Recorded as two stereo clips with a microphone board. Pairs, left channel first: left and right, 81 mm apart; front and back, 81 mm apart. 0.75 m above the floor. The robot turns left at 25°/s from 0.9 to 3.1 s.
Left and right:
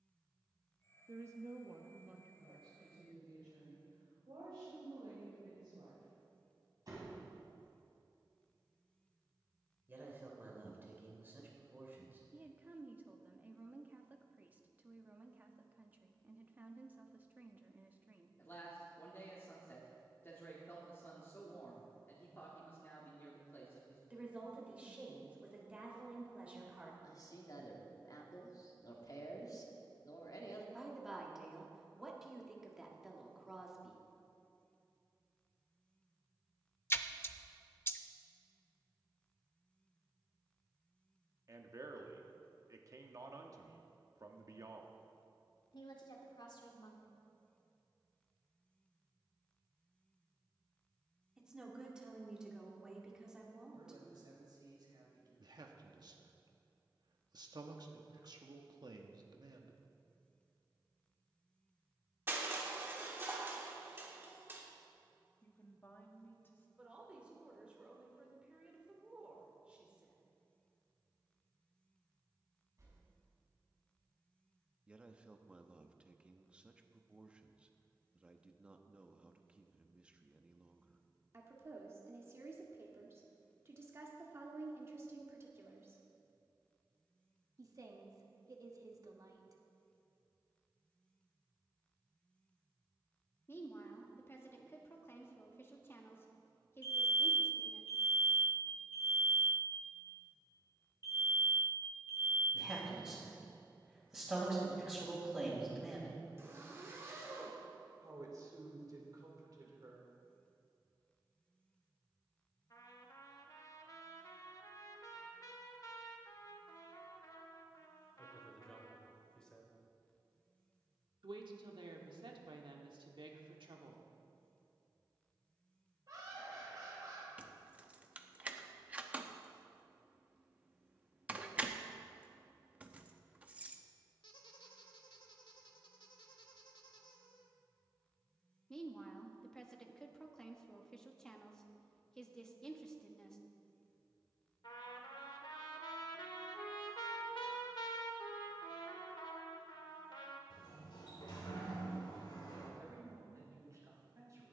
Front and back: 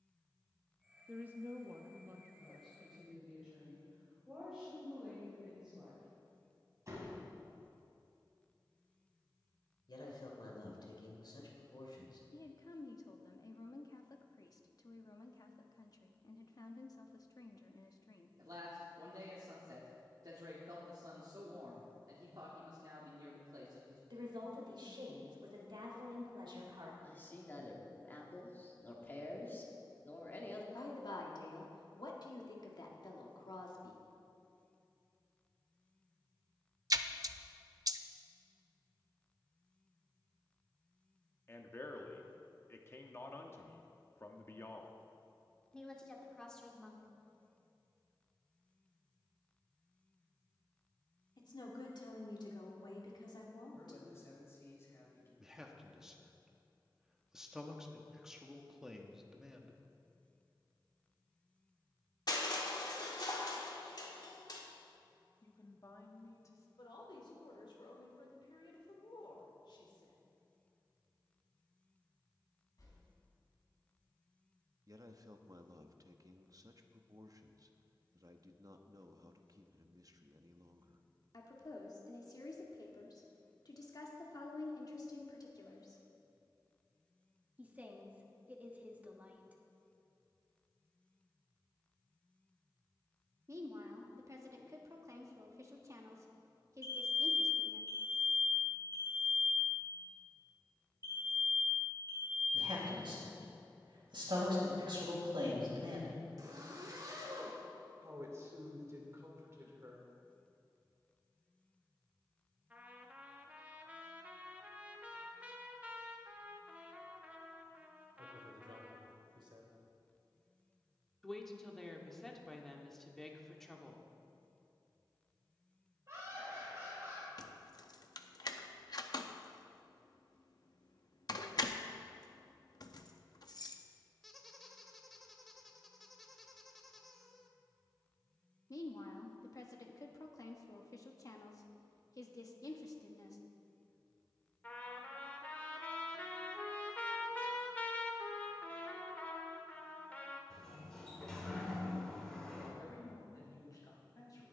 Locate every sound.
1.1 s a woman speaking: 120° right, 1.2 m; by 2.3 s 150° right, 1.2 m
2.4 s a woman speaking: 80° right, 4.5 m; by 6.1 s 100° right, 4.5 m
6.9 s a door slam: 130° right, 4 m
9.9 s a man speaking: 25° right, 2.5 m
12.3 s a woman speaking: 25° right, 1.1 m
18.4 s a man speaking: 150° left, 2.0 m
24.1 s a woman speaking: 165° right, 3 m
27.0 s a man speaking: 60° left, 2.0 m
30.7 s a woman speaking: 5° right, 1.7 m
36.9 s a splash: 150° left, 0.6 m
41.5 s a man speaking: 55° right, 1.3 m
45.7 s a woman speaking: 80° left, 2 m
51.4 s a woman speaking: 10° right, 2.5 m
53.7 s a man speaking: 55° right, 3 m
55.4 s a man speaking: 100° right, 1.1 m
62.3 s crushing: 30° right, 1.8 m
65.4 s a woman speaking: 35° left, 1.6 m
66.8 s a woman speaking: 15° right, 2.5 m
72.8 s a whoosh: 40° right, 4 m
74.9 s a man speaking: 165° right, 0.9 m
81.3 s a woman speaking: 35° right, 1.7 m
87.6 s a woman speaking: 115° right, 1.5 m
93.5 s a woman speaking: 140° left, 1.5 m
96.8 s a fire alarm: 135° right, 5 m
102.5 s a man speaking: 170° right, 4 m
106.4 s a zipper: 145° right, 2.5 m
108.0 s a woman speaking: 130° right, 2.5 m
112.7 s a trumpet: 115° left, 1.1 m
118.2 s a man speaking: 170° left, 2.5 m
121.2 s a woman speaking: 85° right, 1.5 m
126.1 s laughter: 130° right, 4 m
127.4 s keys jangling: 20° right, 0.7 m
134.2 s a squeak: 85° left, 1.3 m
138.7 s a woman speaking: 10° left, 1.3 m
144.6 s a trumpet: 70° left, 1.4 m
150.5 s a sliding door: 80° left, 3 m
152.8 s a man speaking: 40° right, 4 m